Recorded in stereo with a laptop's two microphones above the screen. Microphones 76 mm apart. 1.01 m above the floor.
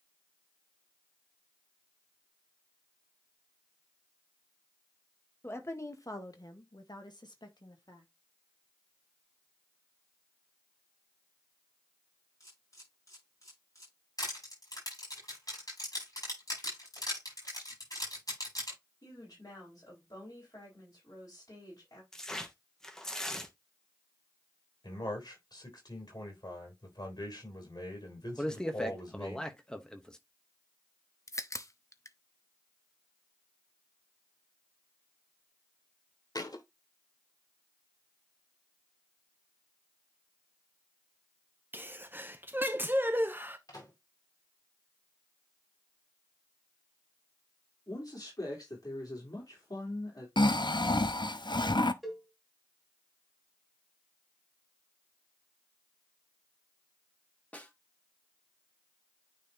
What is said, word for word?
So Eponine followed him without his suspecting the fact. Huge mounds of bony fragments rose stage after. In March sixteen twenty-five, the foundation was made and Vincent What is the de Paul effect was of named. a lack of emphasis? One suspects that there is as much fun at...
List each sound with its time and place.
5.4 s a woman speaking: 30° left (ahead or behind), 1.2 m; by 8.1 s 70° left (ahead or behind), 1.8 m
12.4 s a camera shutter: 45° left (ahead or behind), 5.5 m
14.2 s crushing: 50° left (ahead or behind), 6 m
19.0 s a woman speaking: 50° left (ahead or behind), 4 m
22.1 s tearing paper: 5° left (ahead or behind), 1.1 m
24.8 s a man speaking: 65° left (ahead or behind), 3.5 m
28.4 s a man speaking: 10° left (ahead or behind), 1.0 m
31.3 s a crack: 40° left (ahead or behind), 0.7 m
36.4 s a thud: 55° left (ahead or behind), 1.1 m
41.7 s a sneeze: 25° right (ahead or behind), 0.6 m
43.7 s a microwave: 50° left (ahead or behind), 2.5 m
47.9 s a man speaking: 55° left (ahead or behind), 3.5 m
50.4 s snoring: 75° left (ahead or behind), 0.6 m
52.0 s a cowbell: centre (ahead or behind), 1.0 m
57.5 s a snare drum: 15° left (ahead or behind), 1.6 m